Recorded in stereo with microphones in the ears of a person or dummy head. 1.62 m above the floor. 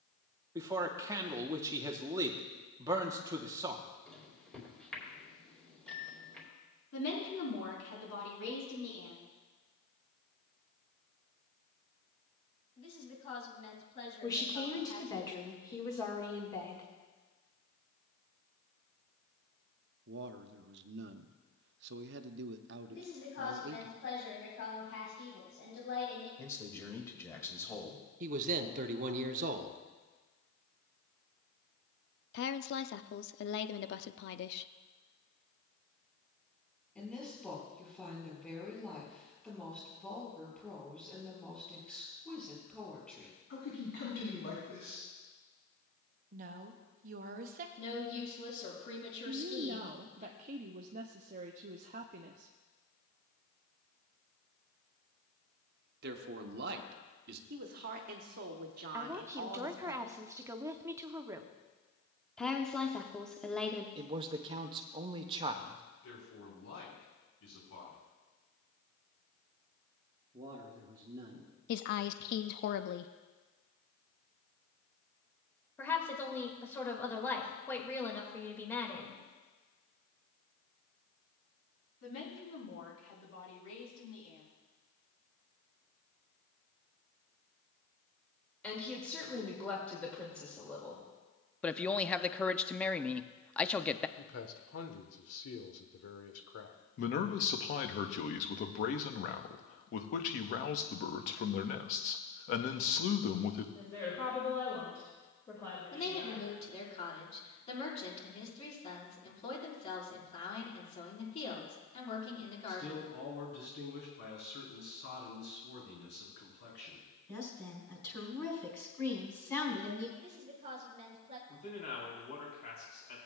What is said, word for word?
before a candle which he has lit burns to the sun. The men from the morgue had the body raised in the air. This is the cause of men's pleasure. When she came into the bedroom, he was already in bed. Water there was none, so he had to do without it. This is the cause of men's pleasure in recalling past evils and delighting in. Hence they journeyed to Jackson's Hole. He was then thirty-one years old. Pare and slice apples and lay them in a buttered pie dish. In this book you find the very life, the most vulgar prose, and the most exquisite poetry. How could you come to me like this? No, you are a sick. No useless or premature he scheme. Knew now that Katie was necessary to his happiness. Therefore, light is. He was heart and soul with John. I want you, during her absence, to go with me to her room. Pare and slice apples and lay them. It was the Count's only child. Therefore, light is upon him. Water there was none. His eyes pained horribly. Perhaps it's only a sort of other life, quite real enough for you to be mad in. The men from the morgue had the body raised in the air. And he had certainly neglected the princess a little. But if you only have the courage to marry me, I shall get back. He passed hundreds of seals at the various cracks. Minerva supplied Hercules with a brazen rattle, with which he roused the birds from their nests, and then slew them with it. It's very probable I won't, replied the When they had removed to their cottage, the merchant and his three sons employed themselves in plowing and sowing the fields, and working in the garden. Still all were distinguished by a certain sodden swarthiness of complexion. Just then, a terrific scream sounded in the. This is the cause of men's pleasure. Within an hour, the water casks at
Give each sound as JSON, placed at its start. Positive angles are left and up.
{"t": 0.6, "sound": "a man speaking", "side_deg": -20, "distance_m": 1.0}
{"t": 4.1, "sound": "a microwave", "side_deg": 5, "distance_m": 3.5}
{"t": 6.9, "sound": "a woman speaking", "side_deg": 70, "distance_m": 4.0}
{"t": 12.8, "sound": "a woman speaking", "side_deg": 35, "distance_m": 2.5}
{"t": 14.2, "sound": "a woman speaking", "side_deg": 25, "distance_m": 1.8}
{"t": 20.1, "sound": "a man speaking", "side_deg": -70, "distance_m": 0.6}
{"t": 22.9, "sound": "a woman speaking", "side_deg": 70, "distance_m": 4.0}
{"t": 26.4, "sound": "a man speaking", "side_deg": 10, "distance_m": 2.0}
{"t": 28.2, "sound": "a man speaking", "side_deg": -50, "distance_m": 0.8}
{"t": 32.3, "sound": "a woman speaking", "side_deg": 60, "distance_m": 0.6}
{"t": 37.0, "sound": "a woman speaking", "side_deg": 10, "distance_m": 5.0}
{"t": 43.5, "sound": "a man speaking", "side_deg": 60, "distance_m": 3.0}
{"t": 46.3, "sound": "a woman speaking", "side_deg": -50, "distance_m": 0.7}
{"t": 47.8, "sound": "a woman speaking", "side_deg": 45, "distance_m": 5.5}
{"t": 49.2, "sound": "a woman speaking", "side_deg": -45, "distance_m": 0.6}
{"t": 56.0, "sound": "a man speaking", "side_deg": -65, "distance_m": 1.0}
{"t": 57.5, "sound": "a woman speaking", "side_deg": -50, "distance_m": 1.1}
{"t": 58.9, "sound": "a woman speaking", "side_deg": -15, "distance_m": 0.7}
{"t": 62.4, "sound": "a woman speaking", "side_deg": 5, "distance_m": 0.6}
{"t": 64.0, "sound": "a man speaking", "side_deg": -30, "distance_m": 0.6}
{"t": 66.0, "sound": "a man speaking", "side_deg": 75, "distance_m": 4.5}
{"t": 70.3, "sound": "a man speaking", "side_deg": -20, "distance_m": 1.0}
{"t": 71.7, "sound": "a woman speaking", "side_deg": 60, "distance_m": 0.5}
{"t": 75.8, "sound": "a woman speaking", "side_deg": 10, "distance_m": 2.0}
{"t": 82.0, "sound": "a woman speaking", "side_deg": 75, "distance_m": 3.5}
{"t": 88.6, "sound": "a woman speaking", "side_deg": 5, "distance_m": 2.5}
{"t": 91.6, "sound": "a man speaking", "side_deg": 5, "distance_m": 0.5}
{"t": 94.2, "sound": "a man speaking", "side_deg": 85, "distance_m": 1.2}
{"t": 97.0, "sound": "a man speaking", "side_deg": 45, "distance_m": 0.7}
{"t": 103.8, "sound": "a woman speaking", "side_deg": 20, "distance_m": 2.5}
{"t": 105.9, "sound": "a woman speaking", "side_deg": 35, "distance_m": 4.5}
{"t": 112.7, "sound": "a man speaking", "side_deg": 65, "distance_m": 4.0}
{"t": 117.3, "sound": "a woman speaking", "side_deg": 15, "distance_m": 4.0}
{"t": 120.2, "sound": "a woman speaking", "side_deg": -40, "distance_m": 1.5}
{"t": 121.5, "sound": "a man speaking", "side_deg": 55, "distance_m": 4.0}